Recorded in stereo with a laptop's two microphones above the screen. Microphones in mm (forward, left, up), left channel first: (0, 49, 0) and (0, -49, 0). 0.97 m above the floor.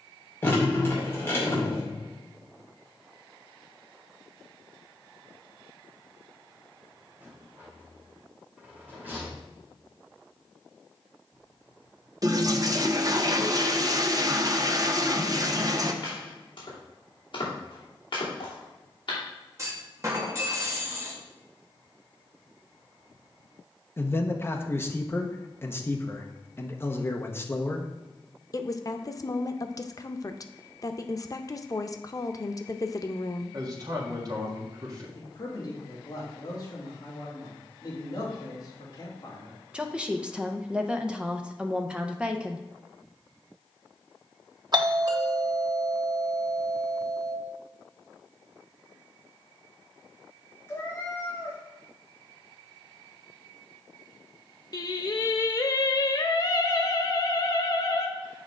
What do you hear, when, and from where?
0.4 s dripping: 20° left (ahead or behind), 2.5 m
7.2 s a rattle: 20° right (ahead or behind), 2.5 m
12.2 s a toilet flushing: 40° right (ahead or behind), 0.5 m
16.0 s chopping: 60° left (ahead or behind), 2.5 m
19.6 s a clunk: 35° right (ahead or behind), 1.1 m
24.0 s a man speaking: 25° left (ahead or behind), 0.8 m
28.5 s a woman speaking: 35° left (ahead or behind), 0.7 m
33.5 s a man speaking: 45° right (ahead or behind), 1.6 m
35.1 s a man speaking: 40° left (ahead or behind), 2.5 m
39.7 s a woman speaking: 10° right (ahead or behind), 0.6 m
44.7 s a doorbell: 45° right (ahead or behind), 1.5 m
50.7 s a cat meowing: 25° left (ahead or behind), 1.4 m
54.7 s singing: 45° left (ahead or behind), 0.7 m